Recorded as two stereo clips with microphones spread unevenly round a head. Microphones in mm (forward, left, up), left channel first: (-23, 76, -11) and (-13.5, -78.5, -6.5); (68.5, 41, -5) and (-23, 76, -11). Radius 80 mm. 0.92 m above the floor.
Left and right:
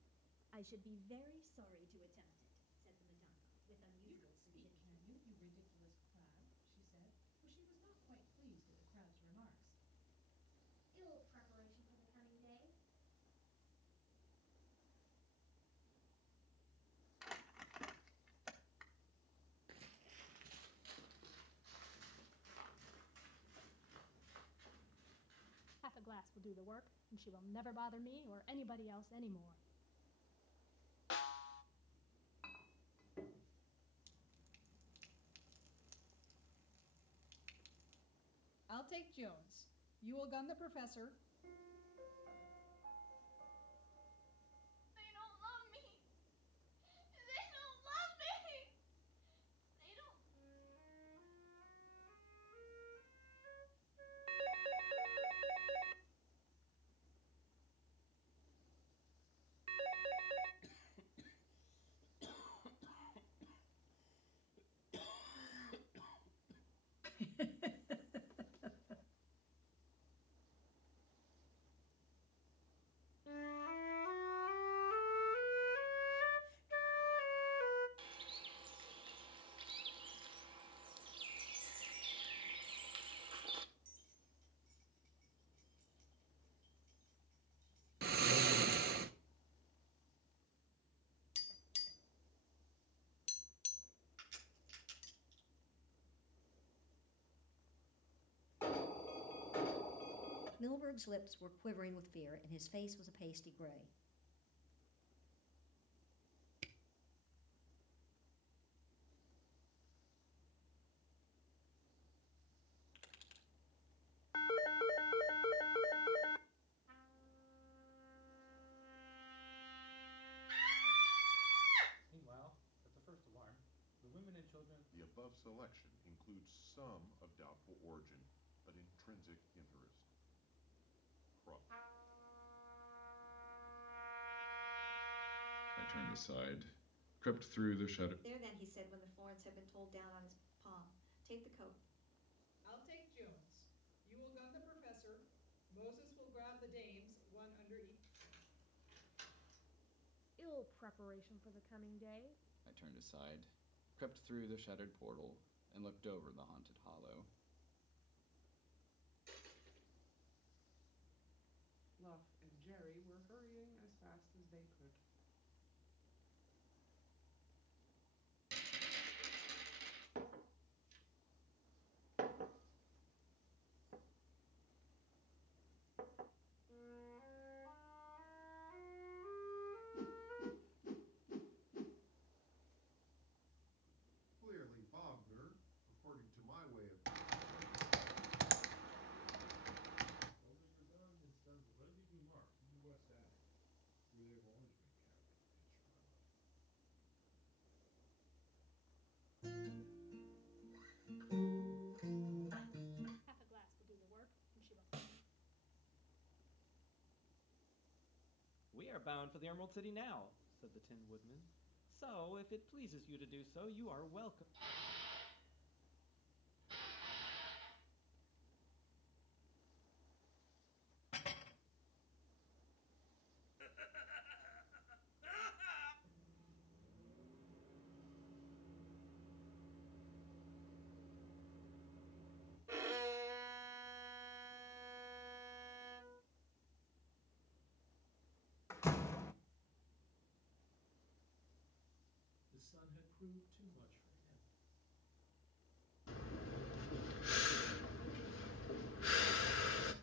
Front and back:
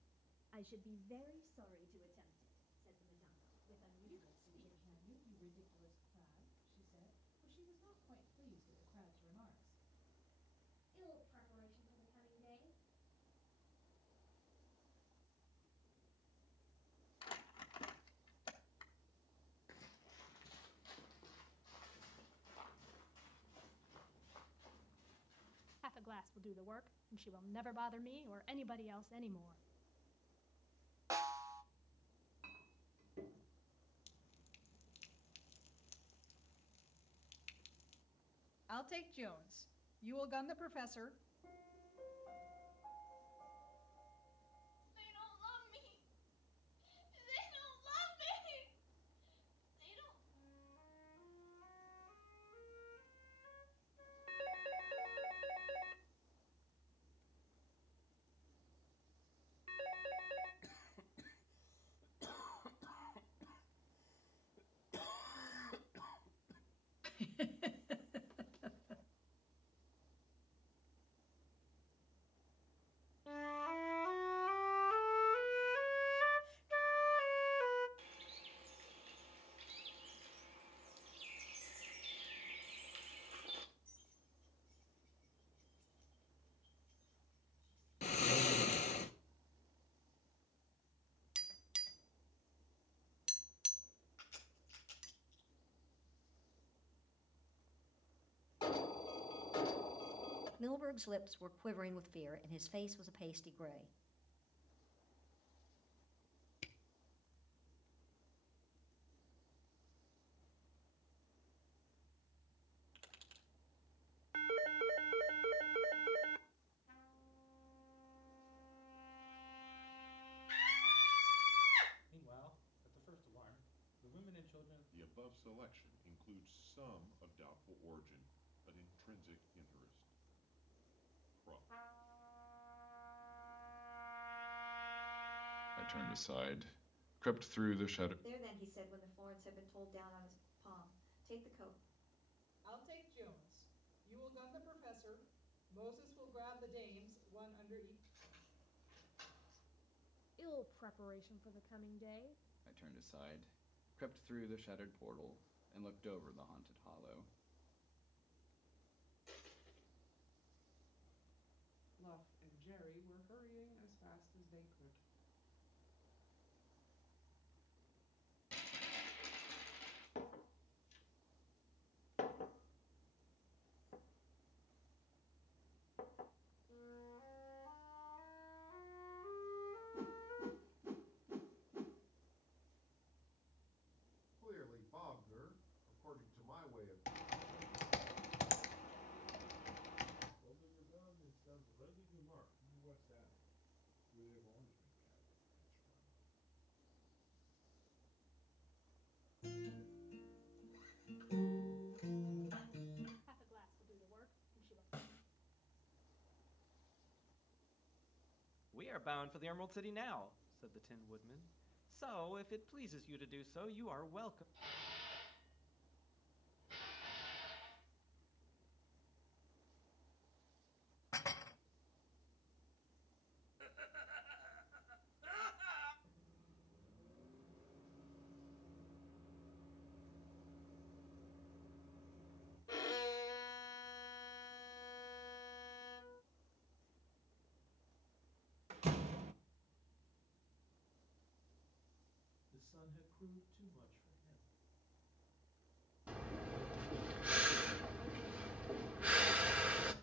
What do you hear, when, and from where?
0.5 s a woman speaking: 160° right, 0.6 m; by 5.0 s 130° right, 5 m
4.0 s a woman speaking: 125° right, 6 m
10.9 s a woman speaking: 110° right, 6.5 m
17.2 s crumpling: straight ahead, 1.4 m
19.7 s footsteps: 55° right, 1.1 m; by 25.7 s 85° right, 6 m
25.8 s a woman speaking: 95° left, 0.6 m
31.1 s a snare drum: 100° left, 0.8 m
32.4 s a clink: 175° left, 1.4 m
34.1 s dripping: 10° right, 0.9 m
38.7 s a woman speaking: 55° left, 1.0 m
41.4 s a piano: 110° right, 4.5 m
45.0 s crying: 5° right, 4.5 m
50.3 s a flute: 50° right, 4 m
54.3 s a phone ringing: 140° right, 0.6 m
60.6 s a cough: 40° left, 1.4 m
67.0 s a giggle: 55° left, 0.9 m
73.3 s a flute: 65° left, 0.9 m
78.0 s a bird: 145° right, 0.9 m
83.8 s keys jangling: 120° right, 7.5 m
88.0 s snoring: 50° right, 0.8 m
91.3 s tapping: 90° left, 1.0 m
94.2 s a crack: 95° right, 9 m
98.6 s an alarm: 15° left, 2.5 m
100.6 s a woman speaking: 85° left, 1.1 m
106.6 s a camera shutter: 40° right, 0.6 m
113.0 s tapping: 140° left, 2.5 m
114.3 s a phone ringing: 160° left, 0.5 m
116.9 s a trumpet: 70° right, 6 m
120.5 s a scream: 25° right, 1.2 m
122.1 s a man speaking: 25° right, 4 m
124.9 s a man speaking: 160° left, 1.4 m
131.7 s a trumpet: 95° right, 5 m
135.8 s a man speaking: 75° left, 1.3 m
138.2 s a woman speaking: 140° right, 3 m
142.6 s a woman speaking: 120° left, 4 m
148.0 s keys jangling: 130° right, 6.5 m
150.4 s a woman speaking: 15° left, 0.5 m
152.7 s a man speaking: 130° right, 0.9 m
159.3 s a dropped coin: 110° right, 8.5 m
162.0 s a woman speaking: straight ahead, 1.8 m
168.5 s a rattle: 105° right, 7.5 m
170.2 s a clink: 40° right, 0.6 m
176.7 s a flute: 10° left, 2 m
179.9 s a whoosh: 100° left, 1.1 m
184.4 s a man speaking: 120° right, 7.5 m
187.1 s typing on a keyboard: 55° right, 0.7 m
190.4 s a man speaking: 125° right, 7.5 m
192.6 s a man speaking: 125° right, 6.5 m
199.4 s a guitar: 15° right, 3.5 m
203.3 s a woman speaking: 125° right, 1.9 m
204.9 s a snare drum: 75° right, 0.8 m
208.7 s a man speaking: 65° left, 0.9 m
214.5 s dishes clattering: 145° right, 8.5 m
221.1 s dishes clattering: 40° left, 0.6 m
223.6 s laughter: 130° left, 1.0 m
226.0 s a microwave: 135° right, 3.5 m
232.7 s a violin: 25° right, 0.5 m
238.7 s a door slam: 165° left, 0.7 m
242.5 s a woman speaking: 120° right, 6.5 m
246.1 s breathing: 85° left, 1.8 m